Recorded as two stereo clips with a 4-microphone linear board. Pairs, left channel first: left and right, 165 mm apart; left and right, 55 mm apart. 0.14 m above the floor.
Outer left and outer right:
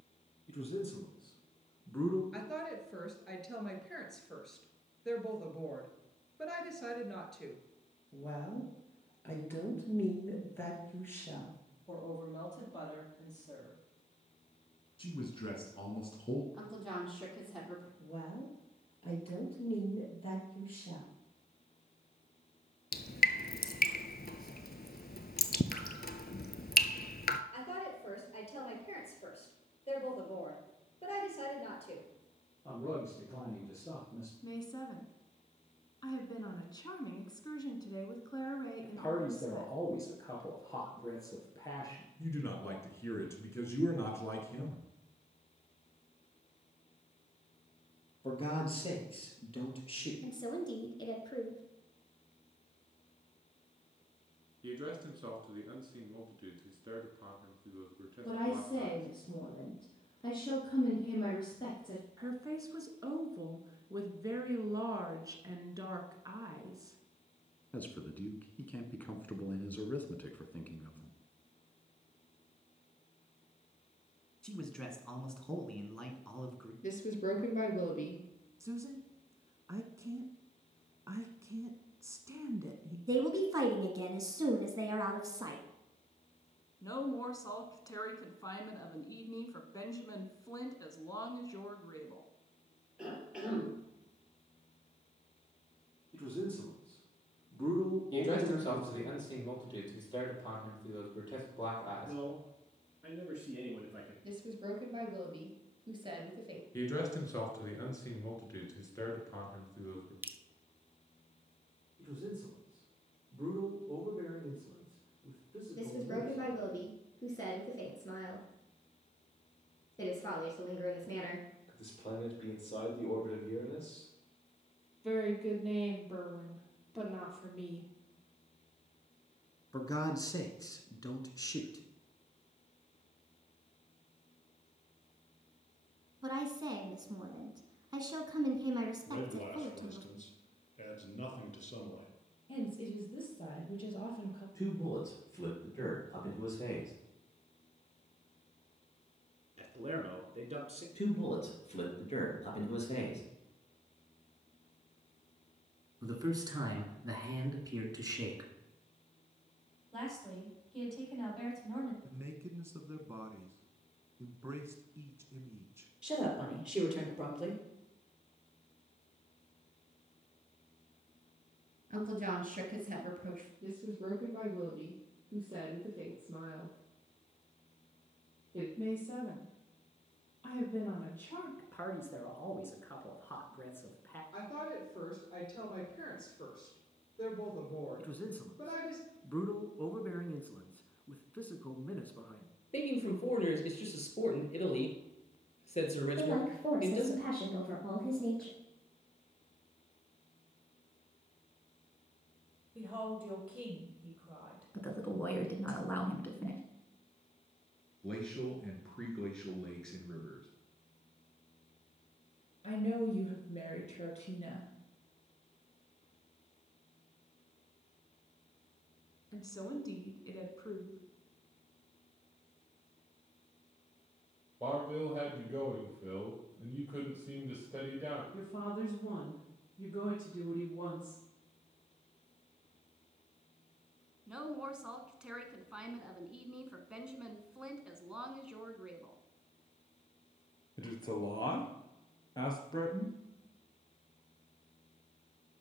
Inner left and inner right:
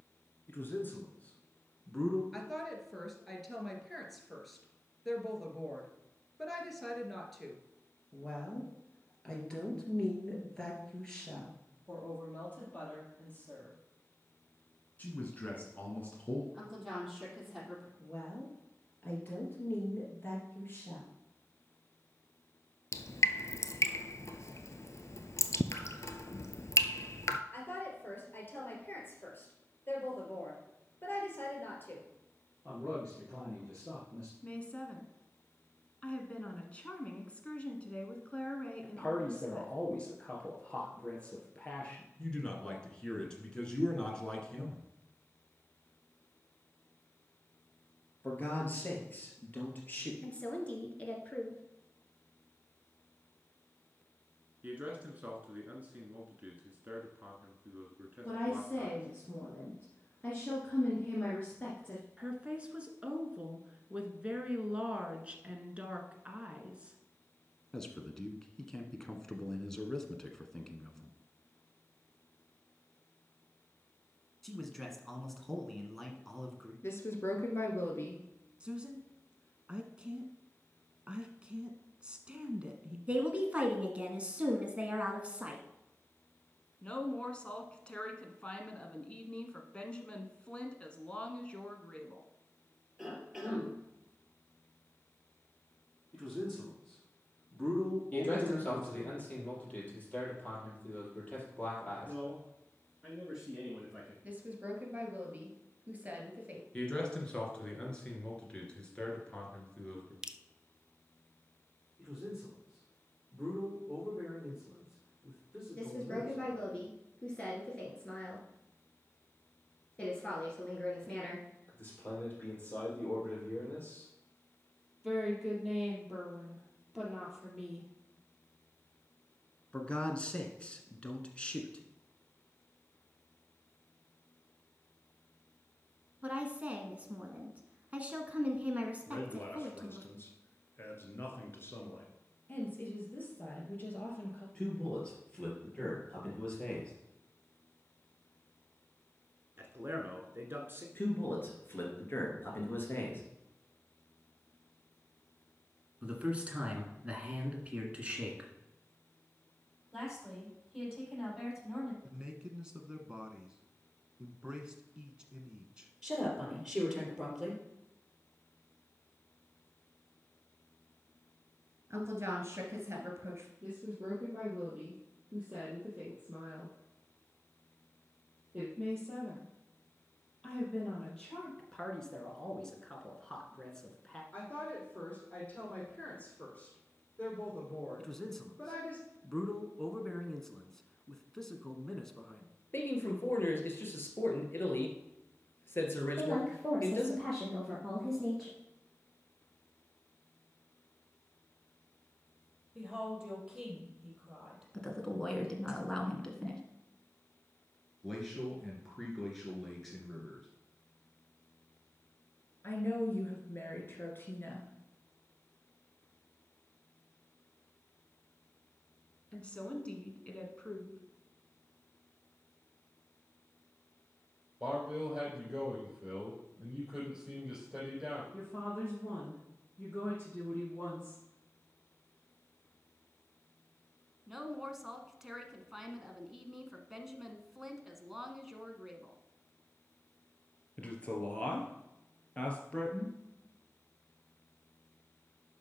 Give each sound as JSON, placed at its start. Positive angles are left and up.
{"t": 0.5, "sound": "a man speaking", "side_deg": 45, "distance_m": 1.9}
{"t": 2.3, "sound": "a woman speaking", "side_deg": 0, "distance_m": 2.0}
{"t": 8.1, "sound": "a woman speaking", "side_deg": 15, "distance_m": 3.0}
{"t": 11.9, "sound": "a woman speaking", "side_deg": 25, "distance_m": 4.5}
{"t": 15.0, "sound": "a man speaking", "side_deg": 35, "distance_m": 1.7}
{"t": 16.5, "sound": "a woman speaking", "side_deg": 0, "distance_m": 4.0}
{"t": 18.0, "sound": "a woman speaking", "side_deg": 35, "distance_m": 3.0}
{"t": 22.9, "sound": "dripping", "side_deg": 70, "distance_m": 0.6}
{"t": 27.5, "sound": "a woman speaking", "side_deg": 40, "distance_m": 3.0}
{"t": 32.6, "sound": "a man speaking", "side_deg": 15, "distance_m": 3.0}
{"t": 34.4, "sound": "a woman speaking", "side_deg": 25, "distance_m": 1.3}
{"t": 38.8, "sound": "a man speaking", "side_deg": 20, "distance_m": 2.5}
{"t": 42.2, "sound": "a man speaking", "side_deg": 15, "distance_m": 2.0}
{"t": 48.2, "sound": "a man speaking", "side_deg": 35, "distance_m": 2.5}
{"t": 50.2, "sound": "a woman speaking", "side_deg": 25, "distance_m": 1.9}
{"t": 54.6, "sound": "a man speaking", "side_deg": -30, "distance_m": 1.4}
{"t": 58.2, "sound": "a woman speaking", "side_deg": 30, "distance_m": 1.9}
{"t": 62.2, "sound": "a woman speaking", "side_deg": -20, "distance_m": 1.3}
{"t": 67.7, "sound": "a man speaking", "side_deg": 10, "distance_m": 1.1}
{"t": 74.4, "sound": "a man speaking", "side_deg": 5, "distance_m": 1.4}
{"t": 76.8, "sound": "a woman speaking", "side_deg": 50, "distance_m": 1.7}
{"t": 78.6, "sound": "a woman speaking", "side_deg": -20, "distance_m": 1.1}
{"t": 83.1, "sound": "a woman speaking", "side_deg": -25, "distance_m": 1.4}
{"t": 86.8, "sound": "a woman speaking", "side_deg": 20, "distance_m": 1.2}
{"t": 93.0, "sound": "a cough", "side_deg": -5, "distance_m": 3.5}
{"t": 96.1, "sound": "a man speaking", "side_deg": 10, "distance_m": 4.5}
{"t": 98.1, "sound": "a man speaking", "side_deg": 25, "distance_m": 4.5}
{"t": 102.0, "sound": "a man speaking", "side_deg": -10, "distance_m": 4.5}
{"t": 104.2, "sound": "a woman speaking", "side_deg": -30, "distance_m": 2.0}
{"t": 106.7, "sound": "a man speaking", "side_deg": 20, "distance_m": 2.5}
{"t": 110.2, "sound": "dripping", "side_deg": -10, "distance_m": 0.5}
{"t": 112.0, "sound": "a man speaking", "side_deg": -10, "distance_m": 4.0}
{"t": 115.8, "sound": "a woman speaking", "side_deg": 20, "distance_m": 2.5}
{"t": 121.7, "sound": "a man speaking", "side_deg": 35, "distance_m": 4.0}
{"t": 125.0, "sound": "a woman speaking", "side_deg": 0, "distance_m": 3.5}
{"t": 129.7, "sound": "a man speaking", "side_deg": 25, "distance_m": 1.3}
{"t": 136.2, "sound": "a woman speaking", "side_deg": -25, "distance_m": 1.3}
{"t": 139.1, "sound": "a man speaking", "side_deg": 45, "distance_m": 1.8}
{"t": 142.5, "sound": "a woman speaking", "side_deg": 30, "distance_m": 3.0}
{"t": 144.6, "sound": "a man speaking", "side_deg": 20, "distance_m": 3.5}
{"t": 149.6, "sound": "a man speaking", "side_deg": -45, "distance_m": 1.5}
{"t": 150.9, "sound": "a man speaking", "side_deg": 40, "distance_m": 2.5}
{"t": 156.0, "sound": "a man speaking", "side_deg": -25, "distance_m": 1.8}
{"t": 159.9, "sound": "a woman speaking", "side_deg": 0, "distance_m": 5.5}
{"t": 162.0, "sound": "a man speaking", "side_deg": -15, "distance_m": 1.0}
{"t": 166.0, "sound": "a woman speaking", "side_deg": -5, "distance_m": 3.5}
{"t": 171.9, "sound": "a woman speaking", "side_deg": -50, "distance_m": 1.7}
{"t": 173.6, "sound": "a woman speaking", "side_deg": -25, "distance_m": 3.0}
{"t": 178.8, "sound": "a woman speaking", "side_deg": 10, "distance_m": 4.0}
{"t": 181.6, "sound": "a man speaking", "side_deg": 15, "distance_m": 1.9}
{"t": 184.3, "sound": "a woman speaking", "side_deg": 30, "distance_m": 5.5}
{"t": 188.0, "sound": "a man speaking", "side_deg": 10, "distance_m": 1.0}
{"t": 192.7, "sound": "a man speaking", "side_deg": 45, "distance_m": 2.0}
{"t": 196.2, "sound": "a woman speaking", "side_deg": 5, "distance_m": 2.5}
{"t": 202.8, "sound": "a woman speaking", "side_deg": -10, "distance_m": 3.5}
{"t": 204.7, "sound": "a woman speaking", "side_deg": 15, "distance_m": 1.7}
{"t": 208.0, "sound": "a man speaking", "side_deg": 5, "distance_m": 1.7}
{"t": 212.6, "sound": "a woman speaking", "side_deg": 45, "distance_m": 2.5}
{"t": 219.3, "sound": "a woman speaking", "side_deg": 25, "distance_m": 1.5}
{"t": 224.6, "sound": "a man speaking", "side_deg": -10, "distance_m": 5.0}
{"t": 228.3, "sound": "a woman speaking", "side_deg": 25, "distance_m": 3.5}
{"t": 234.3, "sound": "a woman speaking", "side_deg": -5, "distance_m": 1.1}
{"t": 240.8, "sound": "a man speaking", "side_deg": 25, "distance_m": 2.0}